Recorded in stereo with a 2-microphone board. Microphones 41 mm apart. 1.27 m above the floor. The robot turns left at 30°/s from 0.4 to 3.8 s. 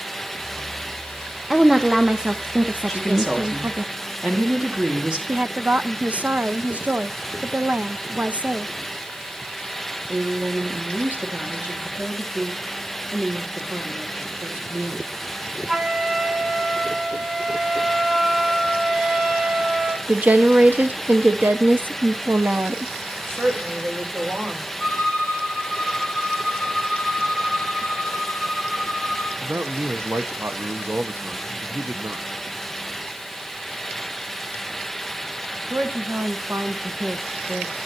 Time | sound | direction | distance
1.5 | a woman speaking | 5° right | 0.7 m
2.9 | a woman speaking | centre (ahead or behind) | 2.5 m
5.3 | a woman speaking | 40° right (ahead or behind) | 0.6 m
10.1 | a woman speaking | 50° right (ahead or behind) | 3 m
15.7 | a flute | 15° right (ahead or behind) | 1.0 m
20.1 | a woman speaking | 50° right (ahead or behind) | 0.7 m
23.3 | a woman speaking | 90° right | 4 m
24.8 | a violin | 15° right (ahead or behind) | 4.5 m
29.4 | a man speaking | 65° right (ahead or behind) | 0.9 m
35.7 | a woman speaking | 45° right (ahead or behind) | 1.3 m